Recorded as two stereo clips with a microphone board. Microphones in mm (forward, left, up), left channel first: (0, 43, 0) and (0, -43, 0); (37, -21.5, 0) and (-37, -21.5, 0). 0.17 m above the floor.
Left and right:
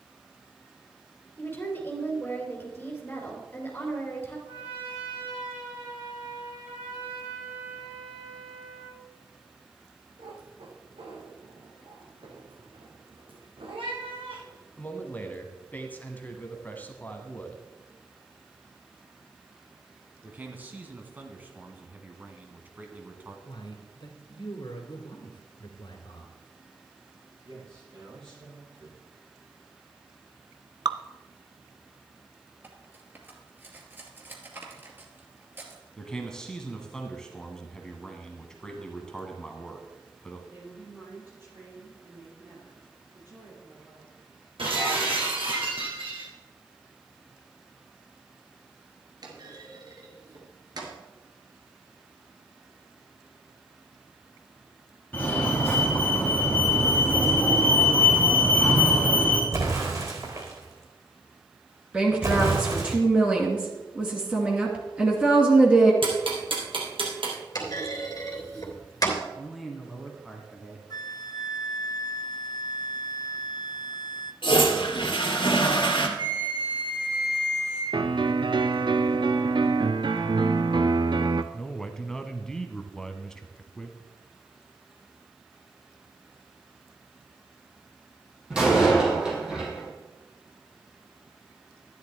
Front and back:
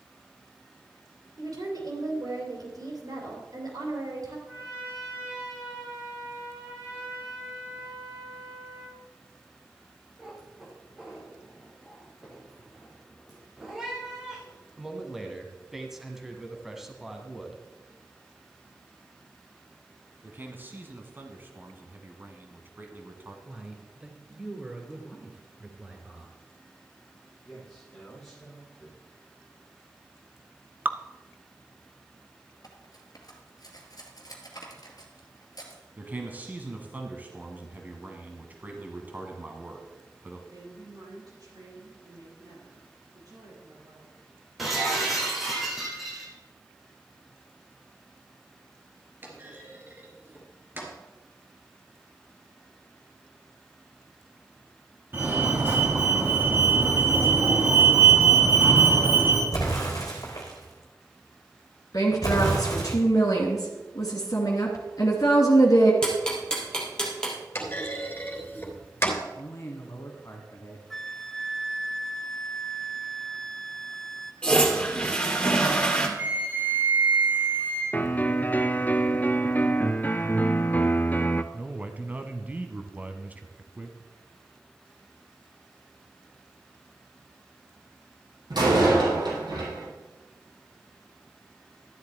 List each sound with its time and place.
1.4 s a woman speaking: 155° left, 3.5 m
4.5 s a trumpet: 105° right, 4.5 m
10.2 s a cat meowing: 95° right, 4 m
14.8 s a man speaking: 105° left, 1.3 m
20.2 s a man speaking: 145° right, 1.5 m
23.4 s a man speaking: 105° left, 2 m
27.4 s a man speaking: 80° right, 6 m
30.9 s dripping: 120° right, 0.6 m
32.6 s cutlery clinking: 25° right, 2 m
36.0 s a man speaking: 160° left, 1.6 m
40.5 s a woman speaking: 155° right, 5 m
44.6 s breaking glass: 90° right, 3.5 m
49.2 s a clunk: 120° right, 2.5 m
55.1 s a fire alarm: 150° left, 3 m
59.5 s an explosion: 40° right, 3 m
61.9 s a woman speaking: 20° right, 2 m
66.0 s ticking: 80° right, 3.5 m
67.5 s a clunk: 55° left, 3 m
69.3 s a man speaking: 5° right, 1.6 m
70.9 s a flute: 85° left, 0.7 m
74.4 s a toilet flushing: 75° left, 2 m
76.2 s a flute: 115° right, 2.5 m
77.9 s a piano: 65° right, 0.6 m
81.5 s a man speaking: 165° left, 1.0 m
88.5 s a door slam: 170° right, 4 m